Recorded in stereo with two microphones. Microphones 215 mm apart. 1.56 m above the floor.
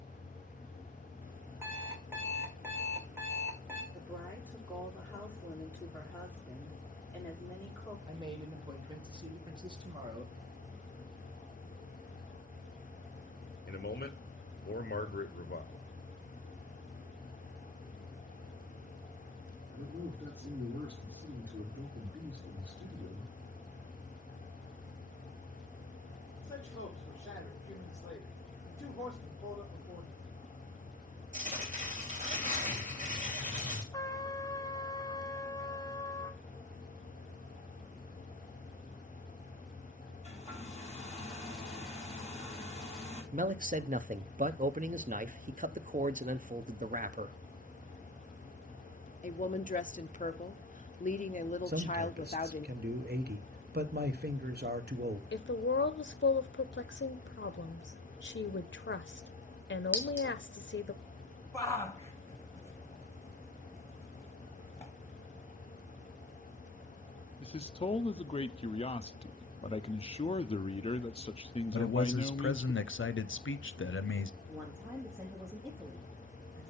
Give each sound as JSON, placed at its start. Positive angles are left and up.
{"t": 1.6, "sound": "an alarm clock", "side_deg": -10, "distance_m": 2.5}
{"t": 3.9, "sound": "a woman speaking", "side_deg": 10, "distance_m": 4.0}
{"t": 8.1, "sound": "a man speaking", "side_deg": -20, "distance_m": 2.0}
{"t": 13.7, "sound": "a man speaking", "side_deg": 50, "distance_m": 1.1}
{"t": 19.7, "sound": "a man speaking", "side_deg": -60, "distance_m": 3.5}
{"t": 26.4, "sound": "a man speaking", "side_deg": 15, "distance_m": 4.0}
{"t": 31.3, "sound": "tearing paper", "side_deg": -35, "distance_m": 3.5}
{"t": 33.9, "sound": "a trumpet", "side_deg": 15, "distance_m": 0.6}
{"t": 40.2, "sound": "a hair dryer", "side_deg": 30, "distance_m": 5.5}
{"t": 43.3, "sound": "a man speaking", "side_deg": -40, "distance_m": 0.6}
{"t": 49.2, "sound": "a woman speaking", "side_deg": 35, "distance_m": 0.7}
{"t": 51.7, "sound": "a man speaking", "side_deg": -50, "distance_m": 0.9}
{"t": 55.3, "sound": "a woman speaking", "side_deg": 60, "distance_m": 0.7}
{"t": 59.9, "sound": "a clink", "side_deg": -10, "distance_m": 1.9}
{"t": 61.5, "sound": "a shout", "side_deg": 15, "distance_m": 0.5}
{"t": 67.4, "sound": "a man speaking", "side_deg": 25, "distance_m": 0.5}
{"t": 71.7, "sound": "a man speaking", "side_deg": 70, "distance_m": 0.5}
{"t": 74.4, "sound": "a woman speaking", "side_deg": -10, "distance_m": 2.0}